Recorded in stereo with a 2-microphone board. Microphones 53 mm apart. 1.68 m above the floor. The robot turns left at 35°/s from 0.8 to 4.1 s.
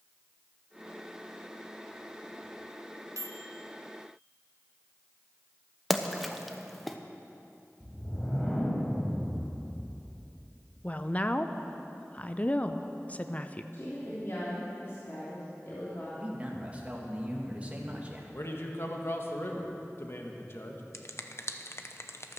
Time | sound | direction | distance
3.2 | a microwave | 65° right (ahead or behind) | 1.0 m
5.9 | a splash | centre (ahead or behind) | 0.9 m
7.8 | a whoosh | 25° left (ahead or behind) | 2.5 m
10.8 | a woman speaking | 30° left (ahead or behind) | 0.6 m
13.7 | a woman speaking | 55° left (ahead or behind) | 3.5 m
16.2 | a man speaking | 25° right (ahead or behind) | 2.5 m
18.3 | a man speaking | 50° left (ahead or behind) | 1.5 m
20.9 | a finger snap | 55° left (ahead or behind) | 0.9 m